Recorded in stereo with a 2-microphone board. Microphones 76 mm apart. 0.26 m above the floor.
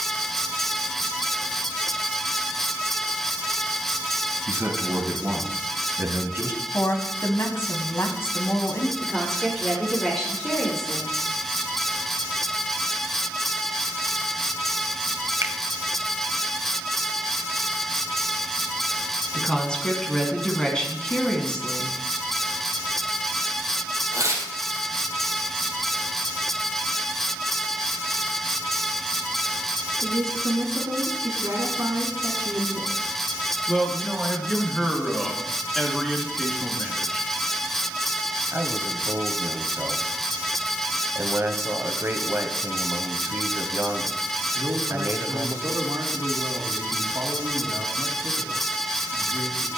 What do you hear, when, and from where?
4.5 s a man speaking: 30° right (ahead or behind), 2.5 m
6.7 s a woman speaking: 35° left (ahead or behind), 1.8 m
9.0 s a woman speaking: 5° left (ahead or behind), 7 m
15.4 s a finger snap: 40° right (ahead or behind), 0.9 m
19.3 s a woman speaking: 10° left (ahead or behind), 2.5 m
24.1 s tearing paper: 40° right (ahead or behind), 3 m
30.0 s a woman speaking: 50° right (ahead or behind), 2.5 m
33.7 s a man speaking: 5° left (ahead or behind), 3.5 m
38.5 s a man speaking: 35° right (ahead or behind), 1.4 m
44.5 s a man speaking: 45° right (ahead or behind), 2.5 m